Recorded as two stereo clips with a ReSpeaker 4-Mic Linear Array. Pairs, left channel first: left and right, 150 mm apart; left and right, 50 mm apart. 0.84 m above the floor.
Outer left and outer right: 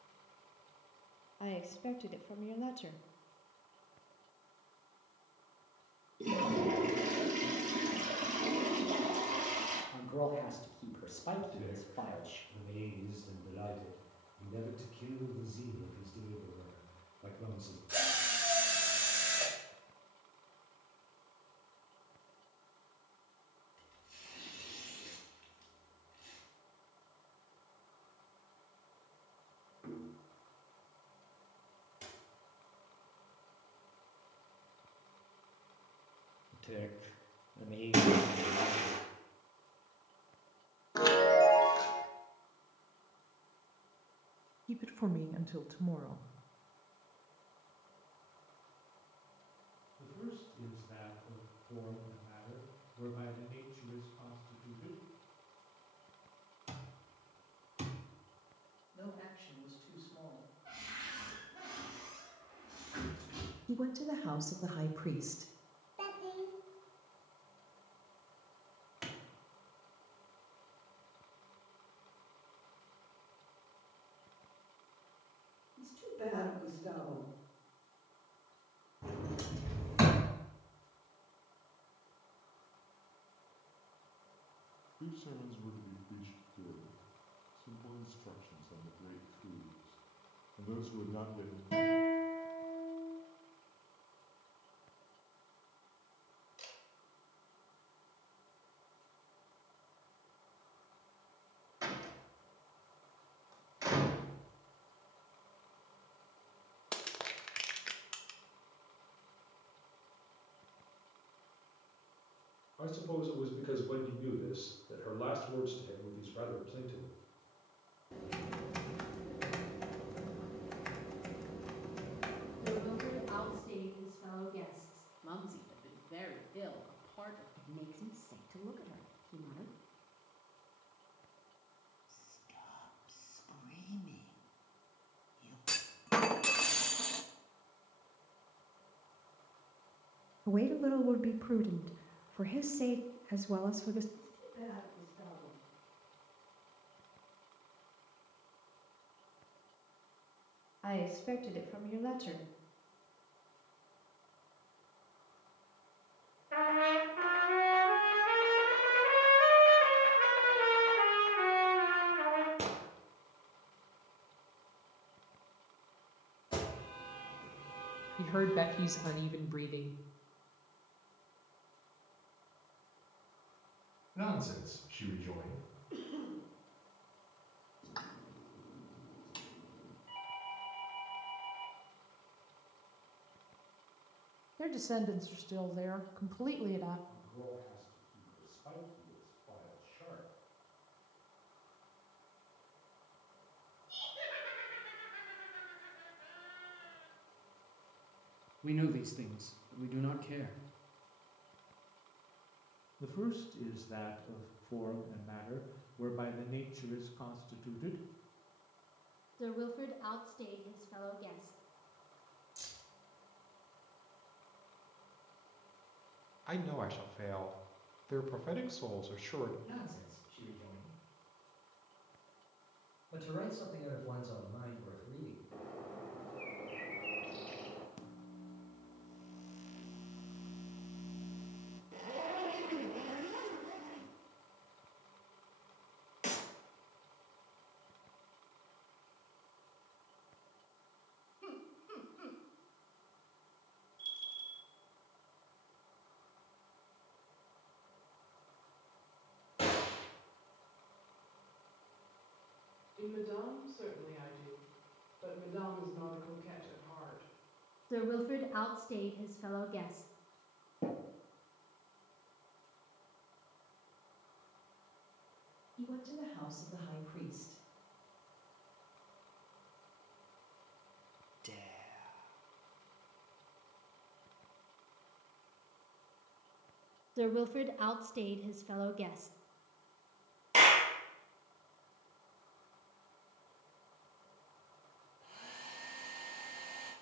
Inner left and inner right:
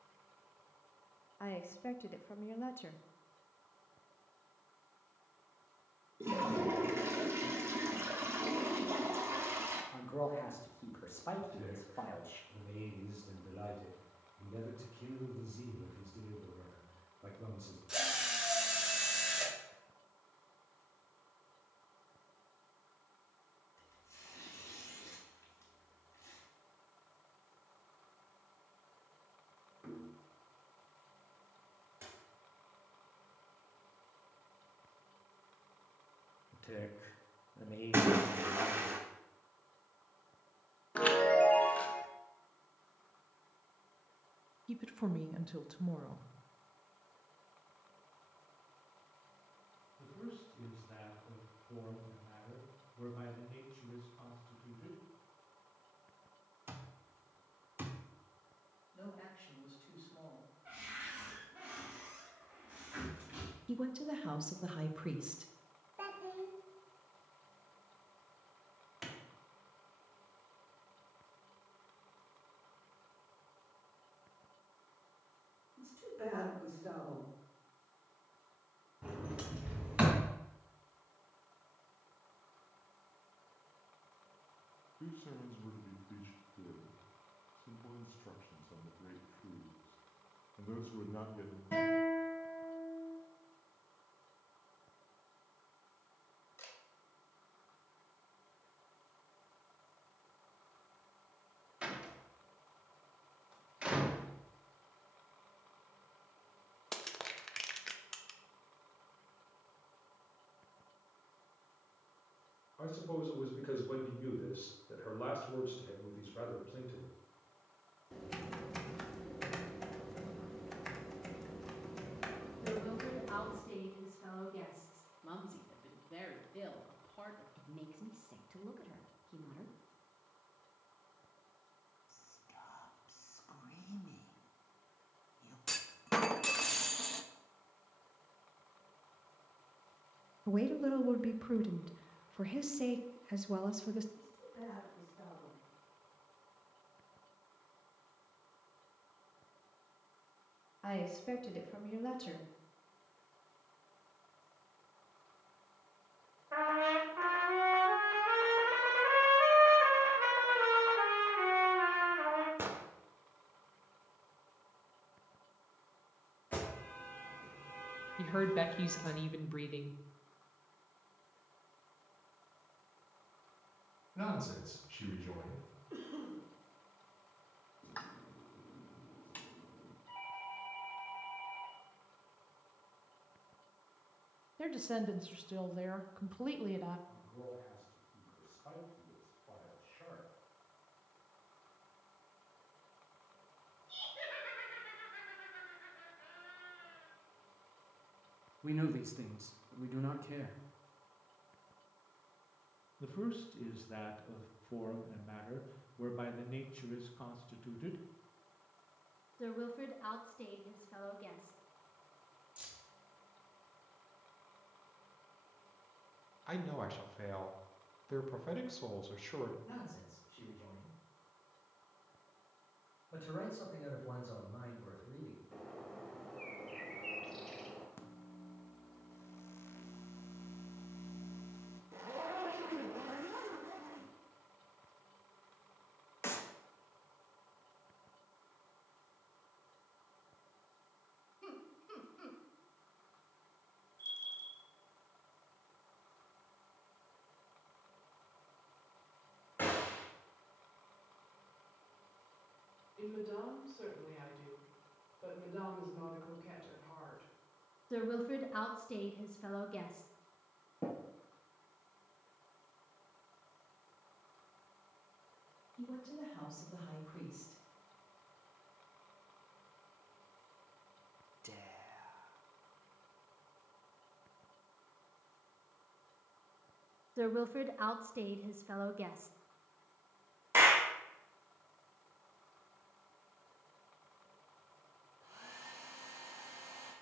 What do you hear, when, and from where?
1.4 s a woman speaking: 45° left (ahead or behind), 0.6 m
6.2 s a toilet flushing: 55° right (ahead or behind), 1.1 m
9.9 s a man speaking: 50° left (ahead or behind), 1.4 m
11.4 s a man speaking: 60° right (ahead or behind), 2 m
17.9 s a drill: 10° right (ahead or behind), 1.5 m
23.8 s tearing paper: 90° left, 2 m
29.8 s knocking: 15° right (ahead or behind), 3.5 m
32.0 s a dropped coin: 55° right (ahead or behind), 3.5 m
36.5 s a man speaking: 50° left (ahead or behind), 0.9 m
37.9 s a splash: 50° right (ahead or behind), 1.0 m
41.0 s a chime: 25° left (ahead or behind), 0.8 m
44.7 s a woman speaking: 15° right (ahead or behind), 0.6 m
50.0 s a man speaking: 20° left (ahead or behind), 4.5 m
56.7 s an alarm clock: 45° right (ahead or behind), 0.9 m
58.9 s a man speaking: 25° left (ahead or behind), 4.5 m
60.6 s a cupboard door: 30° right (ahead or behind), 3 m
63.7 s a woman speaking: 20° right (ahead or behind), 1.0 m
66.0 s a child speaking: 40° right (ahead or behind), 0.9 m
69.0 s a clap: centre (ahead or behind), 1.8 m
75.8 s a woman speaking: 50° right (ahead or behind), 3 m
79.0 s a sliding door: 20° right (ahead or behind), 2 m
85.0 s a man speaking: 35° left (ahead or behind), 1.2 m
91.7 s a guitar: 45° left (ahead or behind), 3 m
96.6 s a camera shutter: 55° left (ahead or behind), 1.7 m
101.8 s a door slam: 25° right (ahead or behind), 1.0 m
106.9 s crushing: 5° left (ahead or behind), 0.7 m
112.8 s a man speaking: 40° left (ahead or behind), 2.5 m
118.1 s typing on a keyboard: 5° left (ahead or behind), 0.9 m
122.6 s a woman speaking: 25° left (ahead or behind), 2.5 m
125.2 s a woman speaking: 10° left (ahead or behind), 1.1 m
127.5 s a woman speaking: 20° right (ahead or behind), 0.9 m
132.1 s whispering: 60° left (ahead or behind), 0.6 m
135.7 s a clunk: 5° left (ahead or behind), 0.6 m
140.5 s a woman speaking: 15° right (ahead or behind), 0.6 m
144.2 s a woman speaking: 75° left (ahead or behind), 3.5 m
150.8 s a woman speaking: 10° left (ahead or behind), 1.3 m
156.5 s a trumpet: 75° right (ahead or behind), 1.6 m
162.6 s an explosion: 45° right (ahead or behind), 0.6 m
166.5 s an alarm: 30° left (ahead or behind), 2.5 m
168.2 s a woman speaking: 20° left (ahead or behind), 0.7 m
174.2 s a man speaking: 15° left (ahead or behind), 4 m
175.9 s a cough: 60° right (ahead or behind), 1.8 m
177.8 s a pop: 30° left (ahead or behind), 0.8 m
180.1 s a doorbell: 65° left (ahead or behind), 3.5 m
184.6 s a woman speaking: 20° right (ahead or behind), 0.7 m
187.1 s a man speaking: 30° left (ahead or behind), 4 m
193.9 s laughter: 20° left (ahead or behind), 3 m
198.6 s a man speaking: 65° right (ahead or behind), 0.9 m
203.0 s a man speaking: 20° left (ahead or behind), 0.9 m
209.4 s a woman speaking: 30° left (ahead or behind), 1.1 m
212.6 s keys jangling: 25° right (ahead or behind), 1.5 m
216.5 s a man speaking: centre (ahead or behind), 1.0 m
219.7 s a man speaking: 70° left (ahead or behind), 2.5 m
223.1 s a man speaking: 45° left (ahead or behind), 4 m
225.5 s a bird: 10° left (ahead or behind), 1.2 m
228.0 s a microwave: 55° left (ahead or behind), 0.5 m
231.9 s a zipper: 60° right (ahead or behind), 0.7 m
236.2 s a clap: 55° left (ahead or behind), 0.9 m
241.4 s laughter: 10° left (ahead or behind), 1.6 m
244.0 s a bell: 60° left (ahead or behind), 1.2 m
249.6 s a gunshot: 40° left (ahead or behind), 1.6 m
253.0 s a woman speaking: 10° right (ahead or behind), 3.5 m
257.9 s a woman speaking: 15° left (ahead or behind), 0.8 m
260.8 s tapping: 45° left (ahead or behind), 3 m
265.8 s a woman speaking: 20° left (ahead or behind), 4 m
271.4 s whispering: 60° right (ahead or behind), 0.6 m
277.2 s a woman speaking: 50° right (ahead or behind), 0.6 m
280.5 s a clap: 50° right (ahead or behind), 1.5 m
285.2 s a hair dryer: 70° right (ahead or behind), 2 m